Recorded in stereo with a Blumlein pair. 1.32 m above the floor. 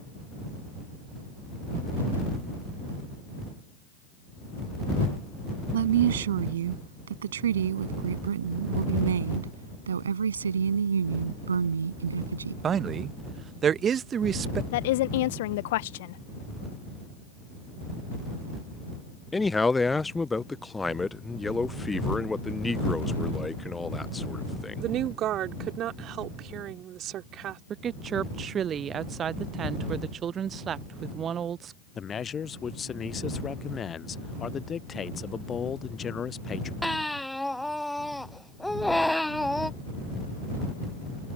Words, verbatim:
Let me assure you that the treaty with Great Britain will be made, though every city in the Union burn me in effigy. Finally, there is the respect... That isn't answering the question. Anyhow, they asked him about the climate and yellow fever and what the Negroes were like and all that sort of thing. The new guard could not help hearing the sarcastic. Cricket chirped shrilly outside the tent where the children slept with one old... The measures which Synesis recommends are the dictates of a bold and generous patron.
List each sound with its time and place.
5.7 s a woman speaking: 60° right; by 12.5 s 75° right
12.6 s a man speaking: 25° right
14.7 s a woman speaking: 55° left
19.3 s a man speaking: 10° left
24.8 s a woman speaking: 35° right
27.7 s a woman speaking: 25° right
31.9 s a man speaking: 20° left
36.8 s a baby crying: 5° left